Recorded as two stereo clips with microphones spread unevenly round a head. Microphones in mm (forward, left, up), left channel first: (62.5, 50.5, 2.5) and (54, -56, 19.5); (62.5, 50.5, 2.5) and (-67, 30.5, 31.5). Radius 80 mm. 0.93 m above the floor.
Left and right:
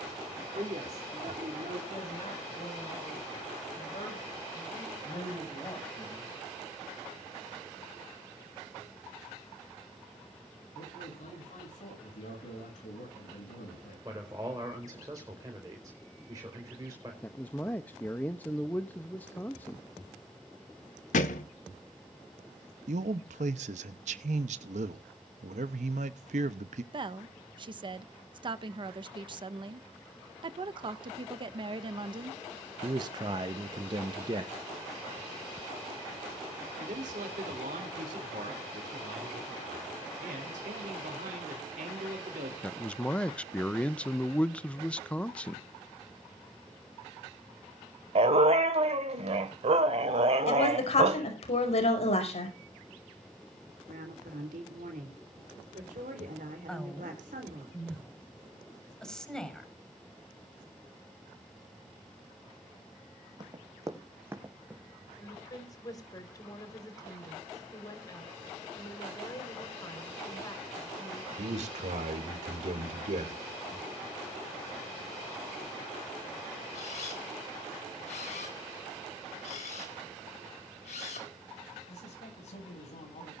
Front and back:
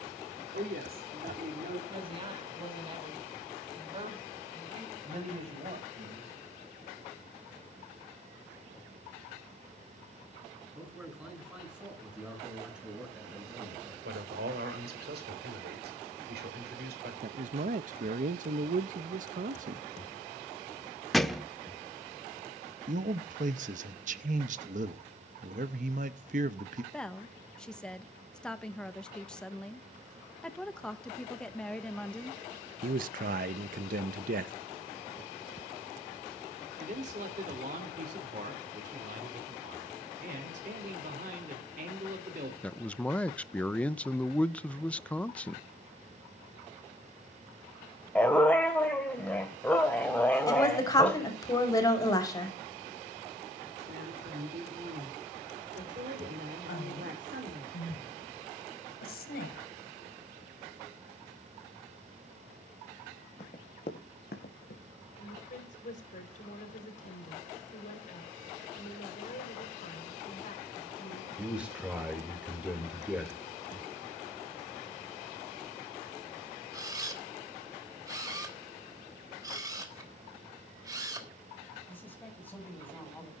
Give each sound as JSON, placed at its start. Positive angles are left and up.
{"t": 0.5, "sound": "a woman speaking", "azimuth_deg": -145, "distance_m": 3.0}
{"t": 1.9, "sound": "a woman speaking", "azimuth_deg": 140, "distance_m": 6.0}
{"t": 5.0, "sound": "a man speaking", "azimuth_deg": 150, "distance_m": 6.0}
{"t": 10.7, "sound": "a man speaking", "azimuth_deg": 105, "distance_m": 9.0}
{"t": 14.1, "sound": "a man speaking", "azimuth_deg": -165, "distance_m": 4.0}
{"t": 17.2, "sound": "a man speaking", "azimuth_deg": 160, "distance_m": 0.6}
{"t": 21.1, "sound": "a thud", "azimuth_deg": 100, "distance_m": 1.1}
{"t": 22.9, "sound": "a man speaking", "azimuth_deg": -130, "distance_m": 0.8}
{"t": 26.9, "sound": "a woman speaking", "azimuth_deg": -60, "distance_m": 1.0}
{"t": 32.8, "sound": "a man speaking", "azimuth_deg": -155, "distance_m": 0.8}
{"t": 36.8, "sound": "a man speaking", "azimuth_deg": -125, "distance_m": 3.0}
{"t": 42.6, "sound": "a man speaking", "azimuth_deg": 45, "distance_m": 0.6}
{"t": 48.1, "sound": "a dog barking", "azimuth_deg": -75, "distance_m": 1.8}
{"t": 50.5, "sound": "a woman speaking", "azimuth_deg": 70, "distance_m": 5.5}
{"t": 53.9, "sound": "a woman speaking", "azimuth_deg": -130, "distance_m": 3.5}
{"t": 56.7, "sound": "a woman speaking", "azimuth_deg": 0, "distance_m": 5.0}
{"t": 63.4, "sound": "running footsteps", "azimuth_deg": -50, "distance_m": 3.0}
{"t": 65.2, "sound": "a woman speaking", "azimuth_deg": 30, "distance_m": 4.5}
{"t": 71.4, "sound": "a man speaking", "azimuth_deg": -90, "distance_m": 2.5}
{"t": 76.7, "sound": "a camera shutter", "azimuth_deg": 125, "distance_m": 3.5}
{"t": 81.9, "sound": "a man speaking", "azimuth_deg": 85, "distance_m": 7.5}